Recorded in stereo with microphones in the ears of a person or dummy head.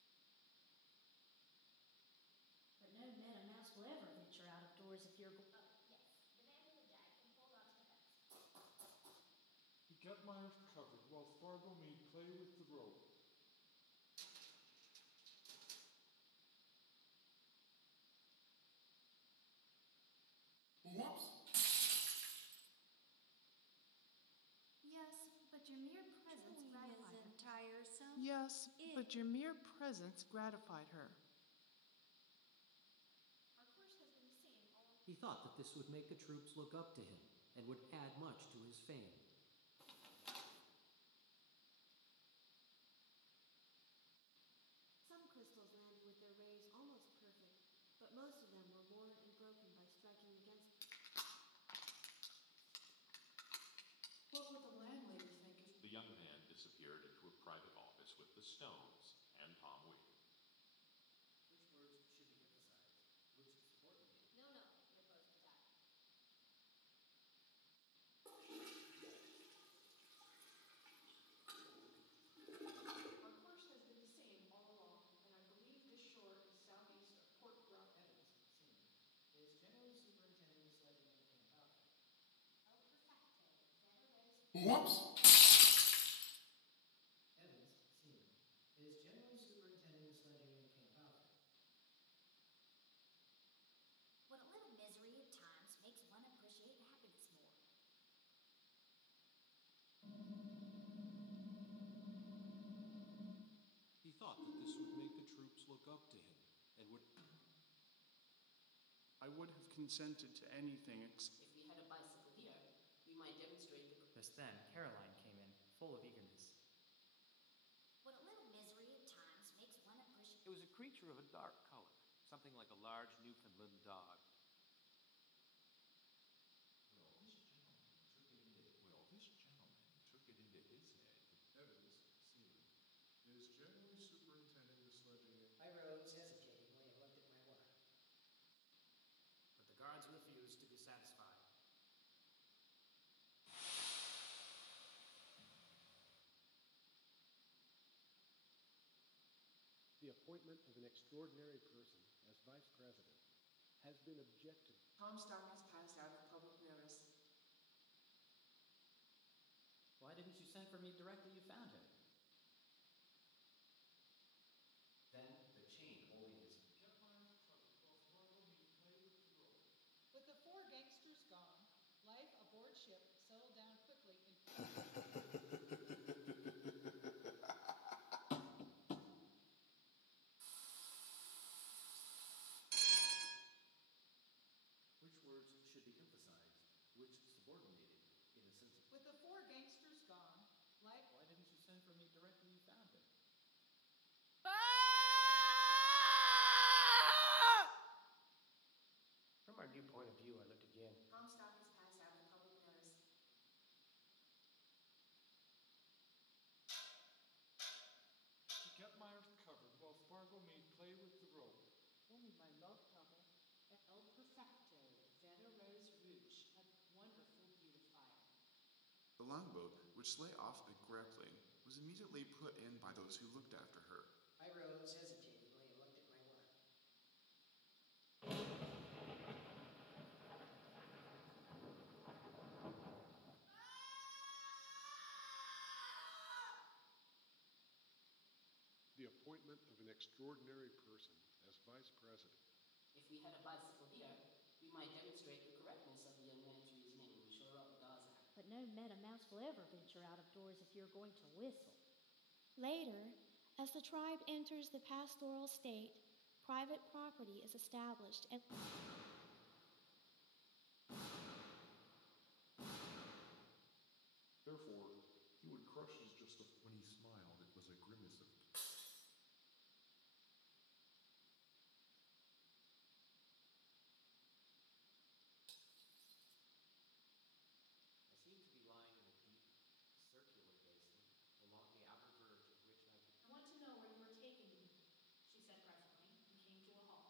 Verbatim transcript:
But no meadow mouse will ever venture out of doors if you're... Oh, yes. The man in the jag can hold on to the fence. He kept Myers covered while Spargo made play with the rope. Whoops! Yes, but your mere presence gratified her. Tiresome. Yes, it... but your mere presence gratified her. Our course has been seen all... He thought that this would make the troops look up to him and would add much to his fame. Some crystals landed with their rays almost perfect, but most of them were worn and broken by striking against them. What would the landlady think? The young man disappeared into a private office with the Stones and Tom Weed. Which words should be emphasized? Which is important? No, no, you're supposed to die. Our course has been the same all along, and I believe this shore is southeast of Port Brown. Evidence of the same. It is generally superintended the sledging of the campaign. Whoops! Evans, senior, is generally superintending the sledging in Camp Alfred. When a little misery at times makes one appreciate happiness more. He thought that this would make the troops look up to him and would... I would have consented to anything ex- If we had a bicycle here, we might demonstrate the... Just then, Caroline came in, full of eagerness. What a little misery at times makes one appreciate... It was a creature of a dark color, something like a large Newfoundland dog. Well, this gentleman took it into, well, this gentleman took it into his head. Evans, senior, is generally superintending the sledging... I rose hesitatingly and looked at my watch. But the guards refused to be satisfied. The appointment of an extraordinary person as vice president has been objected. Tom Stark has passed out of public notice. Why didn't you send for me directly you found him? Then the chain holding his... With the four gangsters gone, life aboard ship settled down quickly in... Which words should be emphasized? Which subordinated in a sense of... With the four gangsters gone, life... Why didn't you send for me directly you found him? From our new point of view, I looked again. Comstock has passed out of public notice. She kept Myers covered while Spargo made play with the rope. Only my love trouble. El Perfecto, Veta Rose Rouge, a wonderful beautifier. The longboat, which lay off at grappling, was immediately put in by those who looked after her. I rose hesitatingly and looked at my watch. The appointment of an extraordinary person as vice president. If we had a bicycle here, we might demonstrate the correctness of the young man's reasoning and shore up Gaza. But no meadow mouse will ever venture out of doors if you're going to whistle. Later, as the tribe enters the pastoral state, private property is established and... Therefore, he would crush his just a... When he smiled, it was a grimace of... seemed to be lying in a deep, circular basin, along the outer verge of which I... I want to know where you were taking me, she said presently, and came to a halt.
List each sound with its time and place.
2.8 s a woman speaking: 20° right (ahead or behind), 3 m; by 5.4 s 25° left (ahead or behind), 1.3 m
5.5 s a woman speaking: 5° right (ahead or behind), 7 m
8.3 s running footsteps: 20° right (ahead or behind), 3.5 m
9.9 s a man speaking: 35° left (ahead or behind), 1.5 m
14.2 s a cupboard door: 50° right (ahead or behind), 1.3 m
20.8 s breaking glass: 50° right (ahead or behind), 1.4 m
24.8 s a woman speaking: 70° right (ahead or behind), 1.7 m
26.3 s a woman speaking: 50° right (ahead or behind), 0.8 m
28.2 s a woman speaking: 75° left (ahead or behind), 0.6 m
33.6 s a woman speaking: 70° right (ahead or behind), 3 m
35.1 s a man speaking: 50° right (ahead or behind), 0.6 m
39.8 s a crack: centre (ahead or behind), 1.8 m
45.0 s a woman speaking: 75° right (ahead or behind), 1.1 m
50.8 s crushing: 15° left (ahead or behind), 1.9 m
54.3 s a woman speaking: 70° left (ahead or behind), 4.5 m
55.8 s a man speaking: 25° left (ahead or behind), 1.4 m
61.5 s a man speaking: 50° right (ahead or behind), 4 m
64.3 s a woman speaking: 80° left, 3.5 m
68.2 s a toilet flushing: 5° right (ahead or behind), 2.0 m
73.2 s a woman speaking: 20° left (ahead or behind), 5 m
77.9 s a man speaking: 20° left (ahead or behind), 8.5 m
82.7 s a woman speaking: 85° left, 8.5 m
84.5 s breaking glass: 50° left (ahead or behind), 1.3 m
87.4 s a man speaking: 45° right (ahead or behind), 6 m
94.3 s a woman speaking: 70° right (ahead or behind), 1.9 m
100.0 s typing on a keyboard: 25° left (ahead or behind), 7 m
104.0 s a man speaking: 55° left (ahead or behind), 0.8 m
107.2 s a snare drum: 60° left (ahead or behind), 3 m
109.2 s a man speaking: 60° right (ahead or behind), 1.0 m
111.4 s a woman speaking: 70° left (ahead or behind), 3 m
114.2 s a man speaking: 40° right (ahead or behind), 0.9 m
118.0 s a woman speaking: 75° right (ahead or behind), 2.5 m
120.5 s a man speaking: 10° left (ahead or behind), 0.6 m
126.9 s a man speaking: 25° left (ahead or behind), 8.5 m
128.8 s a man speaking: 45° left (ahead or behind), 1.6 m
131.5 s a man speaking: 80° right, 2.5 m
135.6 s a man speaking: 40° right (ahead or behind), 2.5 m
139.6 s a man speaking: 80° right, 2 m
143.5 s breathing: 35° left (ahead or behind), 1.4 m
150.0 s a man speaking: 10° right (ahead or behind), 0.5 m
155.0 s a woman speaking: 65° right (ahead or behind), 3 m
160.0 s a man speaking: 5° left (ahead or behind), 1.1 m
165.1 s a man speaking: 70° left (ahead or behind), 9 m
166.7 s a man speaking: 40° left (ahead or behind), 7 m
170.1 s a woman speaking: 30° right (ahead or behind), 2 m
174.5 s laughter: 35° left (ahead or behind), 1.2 m
178.3 s tapping: 40° left (ahead or behind), 1.0 m
180.4 s frying: 65° right (ahead or behind), 2 m
182.7 s a bell: 50° right (ahead or behind), 0.9 m
185.0 s a man speaking: 60° right (ahead or behind), 1.6 m
188.9 s a woman speaking: 80° left, 1.8 m
191.1 s a man speaking: 20° right (ahead or behind), 2 m
194.4 s a shout: 10° right (ahead or behind), 0.5 m
199.5 s a man speaking: 5° left (ahead or behind), 1.4 m
201.1 s a woman speaking: 75° left (ahead or behind), 4.5 m
206.7 s ticking: 75° left (ahead or behind), 8 m
208.6 s a man speaking: 5° right (ahead or behind), 2 m
212.1 s a woman speaking: 15° left (ahead or behind), 2.5 m
213.9 s a woman speaking: 20° right (ahead or behind), 3 m
219.2 s a man speaking: 80° right, 1.1 m
224.4 s a man speaking: 70° left (ahead or behind), 4.5 m
228.2 s a crack: 5° right (ahead or behind), 1.4 m
233.5 s a shout: 50° right (ahead or behind), 5 m
238.9 s a man speaking: 5° right (ahead or behind), 0.8 m
242.9 s a woman speaking: 15° left (ahead or behind), 4 m
248.4 s a woman speaking: 5° left (ahead or behind), 0.6 m
252.6 s a woman speaking: 35° right (ahead or behind), 0.5 m
258.5 s an explosion: 15° left (ahead or behind), 3.5 m
264.5 s a man speaking: 60° left (ahead or behind), 1.5 m
266.6 s a man speaking: 55° left (ahead or behind), 1.4 m
268.5 s breaking glass: 15° left (ahead or behind), 4.5 m
275.5 s cutlery clinking: 40° right (ahead or behind), 1.6 m
278.1 s a man speaking: 70° right (ahead or behind), 1.8 m
283.2 s a woman speaking: 50° left (ahead or behind), 5.5 m